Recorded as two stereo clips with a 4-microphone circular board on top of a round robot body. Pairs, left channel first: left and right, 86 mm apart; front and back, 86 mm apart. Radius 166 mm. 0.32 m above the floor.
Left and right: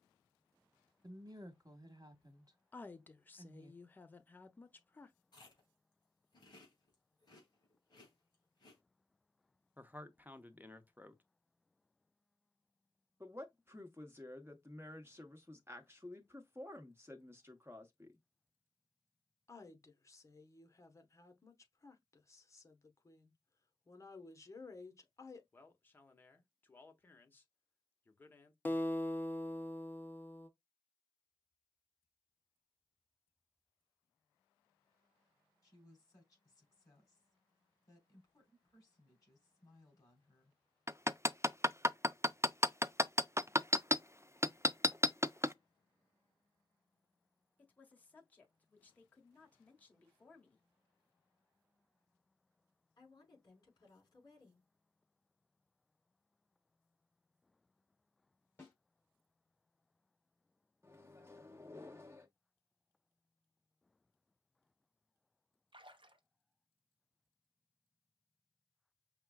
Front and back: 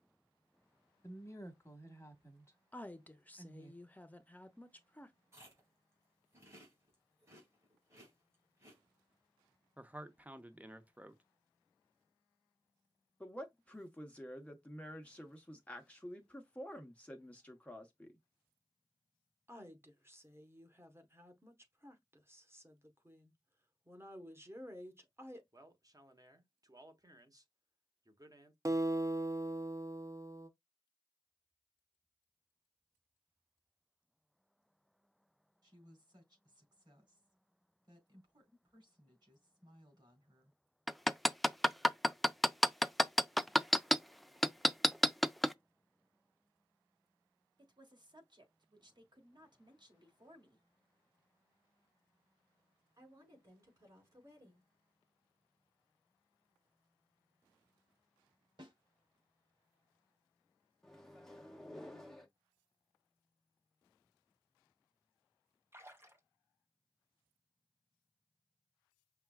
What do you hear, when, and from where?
1.0 s a woman speaking: 55° right, 1.3 m
2.7 s a woman speaking: 50° left, 0.9 m
5.3 s chewing: 125° left, 3.5 m
9.8 s a man speaking: 130° right, 0.9 m
13.2 s a woman speaking: 60° right, 1.0 m
19.5 s a woman speaking: 130° left, 1.3 m
25.5 s a man speaking: 155° left, 1.3 m
28.6 s a guitar: 150° left, 0.8 m
35.6 s a woman speaking: 140° left, 3.5 m
40.9 s hammering: 90° right, 0.5 m
47.6 s a woman speaking: 160° left, 1.8 m
53.0 s a woman speaking: 135° left, 4.5 m
58.6 s a snare drum: 155° left, 2.5 m
60.8 s a microwave: 80° right, 1.2 m
65.7 s a splash: 115° right, 0.8 m